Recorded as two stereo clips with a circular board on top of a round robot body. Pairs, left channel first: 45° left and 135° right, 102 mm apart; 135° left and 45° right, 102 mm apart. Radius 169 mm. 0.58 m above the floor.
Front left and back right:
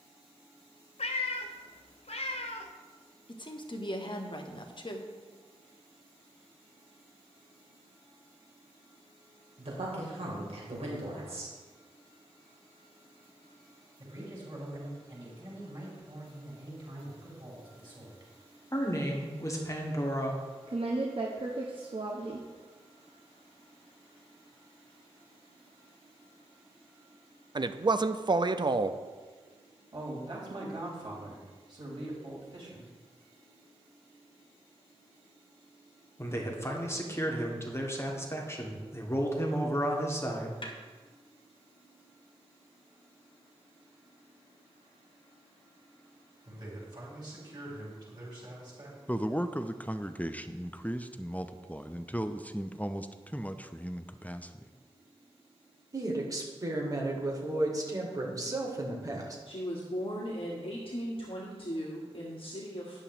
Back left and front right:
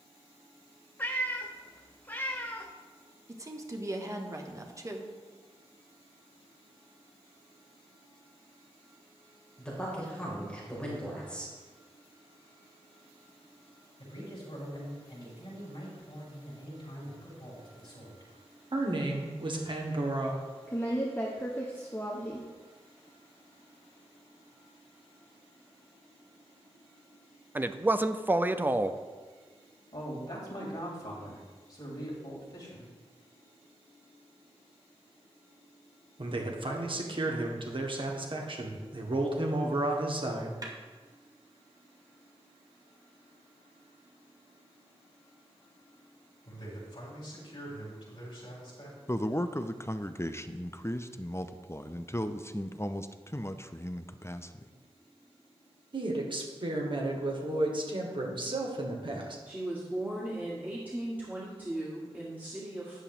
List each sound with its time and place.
1.0 s a cat meowing: 60° left, 1.0 m
3.3 s a woman speaking: 10° left, 1.5 m
9.6 s a man speaking: 145° right, 3.5 m
14.0 s a man speaking: straight behind, 5.5 m
18.7 s a woman speaking: 10° right, 2 m
20.7 s a woman speaking: 155° right, 1.4 m
27.6 s a man speaking: 110° right, 0.8 m
29.9 s a man speaking: 175° right, 4 m
36.2 s a man speaking: 15° right, 2 m
40.6 s a snare drum: 10° left, 1.6 m
46.5 s a man speaking: straight behind, 4 m
49.1 s a man speaking: 105° left, 0.8 m
55.9 s a woman speaking: 80° right, 2 m
59.5 s a woman speaking: 25° left, 1.9 m